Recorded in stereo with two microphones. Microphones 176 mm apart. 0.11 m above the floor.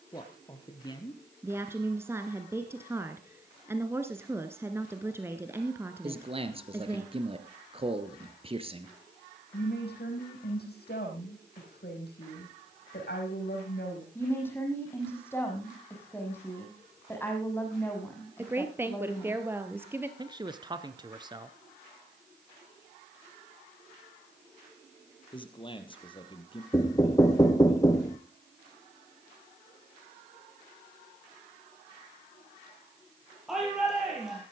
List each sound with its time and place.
0.1 s a man speaking: 25° left (ahead or behind), 2 m
1.4 s a woman speaking: 15° right (ahead or behind), 1.4 m
6.0 s a man speaking: 35° right (ahead or behind), 1.9 m
9.5 s a woman speaking: 65° left (ahead or behind), 6 m
14.2 s a woman speaking: 10° left (ahead or behind), 5 m
18.4 s a woman speaking: 15° right (ahead or behind), 1.8 m
20.2 s a man speaking: 25° right (ahead or behind), 1.1 m
25.3 s a man speaking: 30° left (ahead or behind), 2.5 m
26.7 s knocking: 20° left (ahead or behind), 1.1 m
33.5 s a shout: 5° right (ahead or behind), 3 m